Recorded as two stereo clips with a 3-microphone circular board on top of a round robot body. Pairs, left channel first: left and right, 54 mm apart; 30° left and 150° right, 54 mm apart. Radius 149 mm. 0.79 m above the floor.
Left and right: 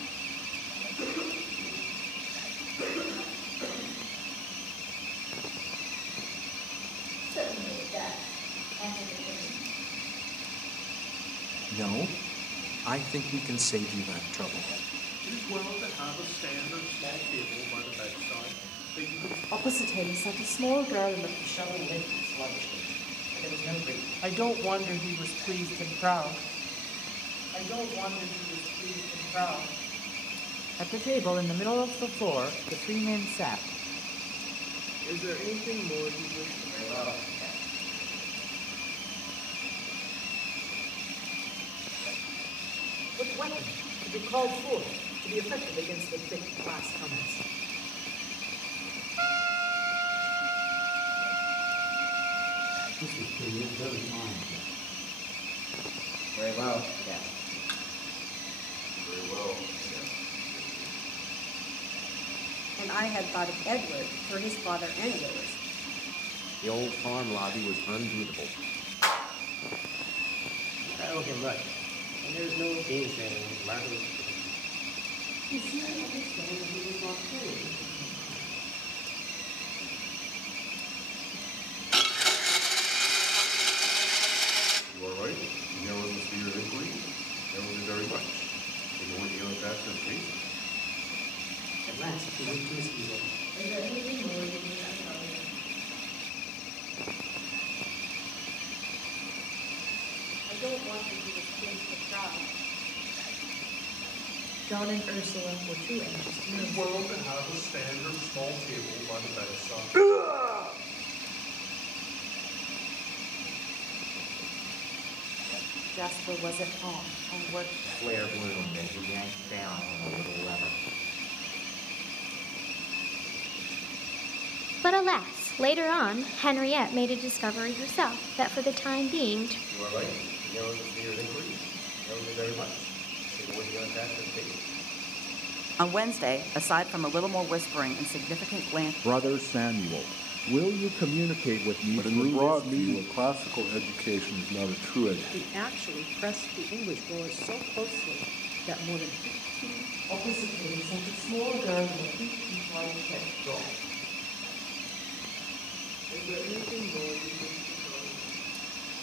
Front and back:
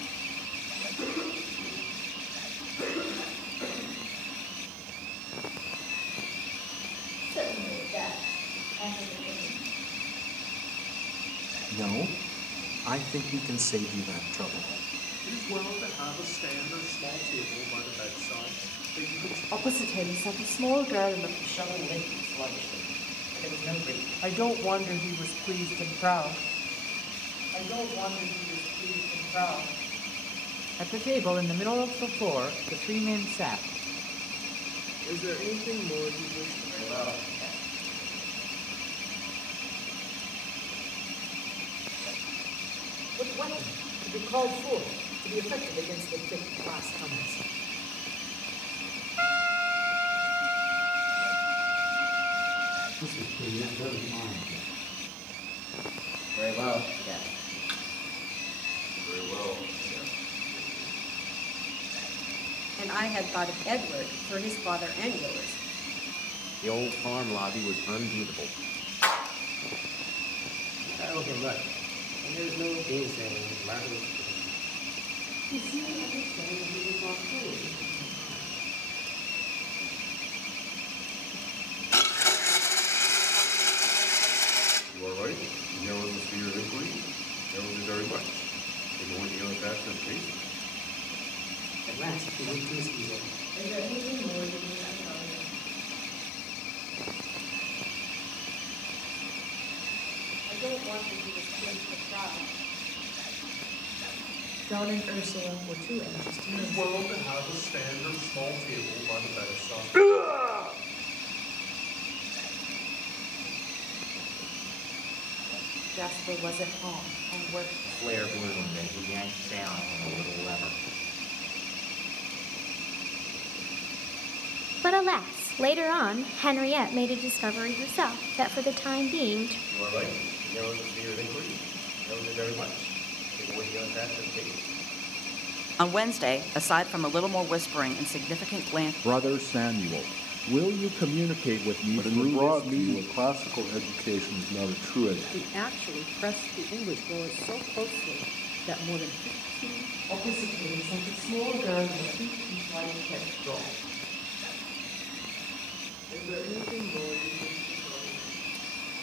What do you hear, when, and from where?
1.0 s a cough: 65° left, 7.5 m
7.2 s a woman speaking: 60° left, 6 m
11.7 s a man speaking: straight behind, 1.2 m
15.3 s a man speaking: 30° left, 1.6 m
19.5 s a woman speaking: 95° left, 1.9 m
21.4 s a man speaking: 80° left, 5.5 m
24.2 s a woman speaking: straight ahead, 1.5 m
27.5 s a woman speaking: 30° left, 4.5 m
30.8 s a man speaking: 135° left, 1.0 m
35.0 s a woman speaking: 20° left, 1.4 m
36.7 s a man speaking: 60° left, 8 m
43.2 s a man speaking: 165° right, 4 m
49.2 s a trumpet: 95° right, 0.5 m
53.0 s a man speaking: 15° left, 2.5 m
56.4 s a man speaking: 110° left, 1.7 m
57.7 s a thud: 145° left, 2.5 m
59.0 s a man speaking: 80° left, 6 m
62.8 s a woman speaking: 120° left, 1.4 m
66.6 s a man speaking: 80° left, 1.1 m
69.0 s a clap: 80° left, 7.5 m
70.8 s a man speaking: 165° right, 2.5 m
75.5 s a woman speaking: 90° left, 7 m
81.9 s a blender: 5° left, 1.7 m
84.9 s a man speaking: 60° left, 2.5 m
91.9 s a man speaking: 55° left, 3.5 m
93.5 s a woman speaking: 55° left, 8.5 m
100.5 s a woman speaking: 175° left, 4.5 m
104.7 s a woman speaking: 155° right, 3 m
106.5 s a man speaking: 60° left, 5 m
109.9 s a scream: 95° right, 0.8 m
115.9 s a woman speaking: 140° left, 2.5 m
117.8 s a man speaking: 125° left, 2.5 m
124.8 s a woman speaking: 155° left, 0.8 m
129.7 s a man speaking: 130° left, 4.5 m
135.8 s a woman speaking: 60° right, 0.6 m
139.0 s a man speaking: 120° right, 0.5 m
142.0 s a man speaking: 135° right, 0.8 m
145.3 s a woman speaking: 20° right, 0.8 m
150.1 s a woman speaking: 95° left, 4 m
156.1 s a woman speaking: 135° left, 7.5 m